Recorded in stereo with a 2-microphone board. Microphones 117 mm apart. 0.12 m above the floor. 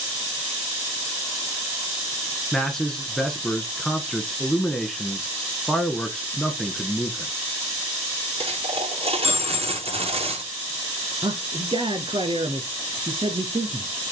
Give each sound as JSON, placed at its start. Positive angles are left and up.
{"t": 2.5, "sound": "a man speaking", "side_deg": 5, "distance_m": 1.6}
{"t": 8.4, "sound": "a dropped coin", "side_deg": -55, "distance_m": 4.0}
{"t": 11.2, "sound": "a man speaking", "side_deg": -45, "distance_m": 1.9}